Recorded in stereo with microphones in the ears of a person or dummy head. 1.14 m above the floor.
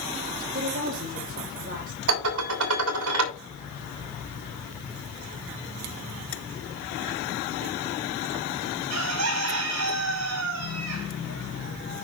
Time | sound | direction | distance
0.5 | a woman speaking | 40° right (ahead or behind) | 2.5 m
2.1 | dishes clattering | 65° right (ahead or behind) | 1.5 m
8.9 | a bird | 85° right | 1.5 m